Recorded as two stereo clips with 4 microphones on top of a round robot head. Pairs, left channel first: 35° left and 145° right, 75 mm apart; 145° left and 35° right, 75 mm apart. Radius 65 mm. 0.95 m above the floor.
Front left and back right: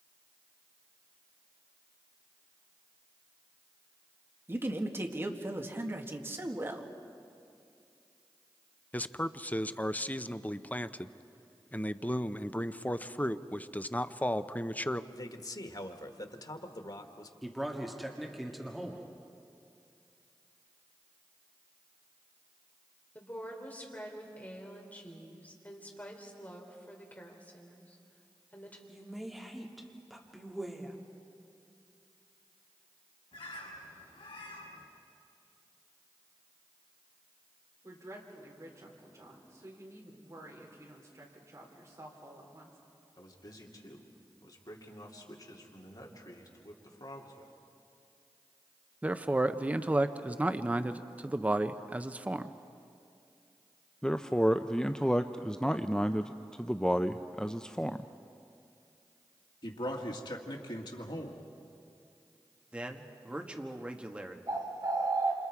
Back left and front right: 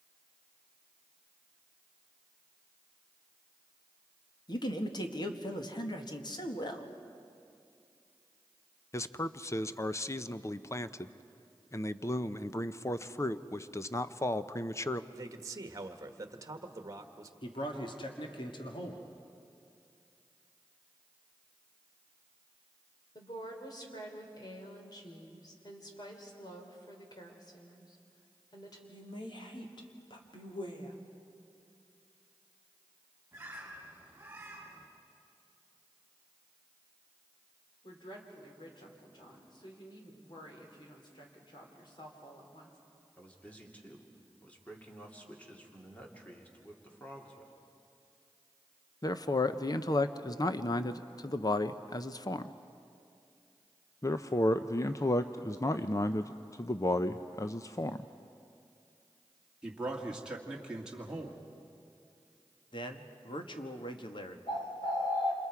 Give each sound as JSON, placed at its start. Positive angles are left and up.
{"t": 4.5, "sound": "a man speaking", "azimuth_deg": 160, "distance_m": 1.7}
{"t": 8.9, "sound": "a man speaking", "azimuth_deg": 100, "distance_m": 0.7}
{"t": 15.1, "sound": "a man speaking", "azimuth_deg": 10, "distance_m": 1.5}
{"t": 17.4, "sound": "a man speaking", "azimuth_deg": 125, "distance_m": 1.6}
{"t": 23.1, "sound": "a woman speaking", "azimuth_deg": 105, "distance_m": 3.0}
{"t": 28.9, "sound": "a woman speaking", "azimuth_deg": 125, "distance_m": 2.5}
{"t": 33.3, "sound": "a bird", "azimuth_deg": 30, "distance_m": 5.0}
{"t": 37.8, "sound": "a woman speaking", "azimuth_deg": 165, "distance_m": 3.5}
{"t": 43.2, "sound": "a man speaking", "azimuth_deg": 70, "distance_m": 2.5}
{"t": 49.0, "sound": "a man speaking", "azimuth_deg": 150, "distance_m": 0.7}
{"t": 54.0, "sound": "a man speaking", "azimuth_deg": 115, "distance_m": 0.5}
{"t": 59.6, "sound": "a man speaking", "azimuth_deg": 45, "distance_m": 2.0}
{"t": 62.7, "sound": "a man speaking", "azimuth_deg": 140, "distance_m": 1.5}
{"t": 64.5, "sound": "a bird", "azimuth_deg": 170, "distance_m": 2.5}